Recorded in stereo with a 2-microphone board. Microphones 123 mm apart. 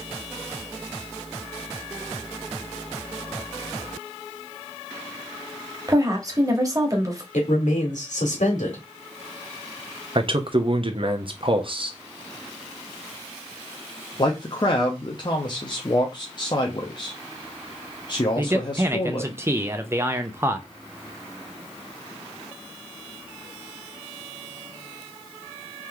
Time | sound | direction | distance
5.9 | a woman speaking | 25° right (ahead or behind) | 1.3 m
7.3 | a man speaking | 80° left | 2.0 m
10.2 | a man speaking | 45° right (ahead or behind) | 0.8 m
14.2 | a man speaking | 35° left (ahead or behind) | 0.7 m
18.4 | a man speaking | 20° right (ahead or behind) | 0.5 m